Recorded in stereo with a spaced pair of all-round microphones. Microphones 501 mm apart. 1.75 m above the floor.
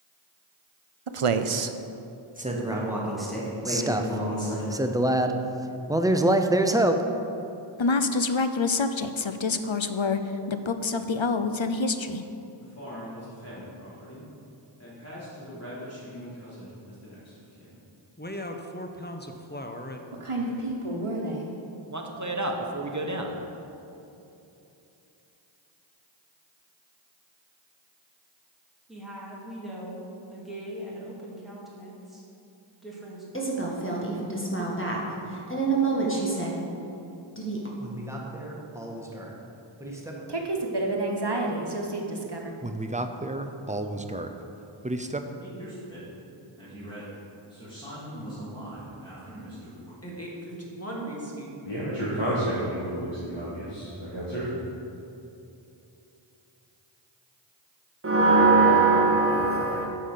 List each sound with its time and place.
1.1 s a man speaking: 75° right (ahead or behind), 0.7 m; by 4.7 s 10° left (ahead or behind), 3 m
3.6 s a man speaking: 5° right (ahead or behind), 0.5 m
7.8 s a woman speaking: 65° left (ahead or behind), 0.6 m
12.6 s a man speaking: 30° left (ahead or behind), 3.5 m
18.2 s a man speaking: 20° left (ahead or behind), 0.6 m
20.1 s a woman speaking: 80° right, 1.1 m
21.9 s a man speaking: 35° right (ahead or behind), 0.9 m
28.9 s a woman speaking: centre (ahead or behind), 2.5 m
33.3 s a woman speaking: 25° left (ahead or behind), 1.6 m
37.8 s a man speaking: 5° right (ahead or behind), 1.5 m
40.3 s a woman speaking: 55° right (ahead or behind), 1.2 m
42.6 s a man speaking: 15° right (ahead or behind), 0.5 m
45.4 s a man speaking: 10° left (ahead or behind), 2.5 m
50.0 s a woman speaking: 30° left (ahead or behind), 1.7 m
51.6 s a man speaking: 55° left (ahead or behind), 1.6 m
58.0 s a bell: 25° right (ahead or behind), 0.8 m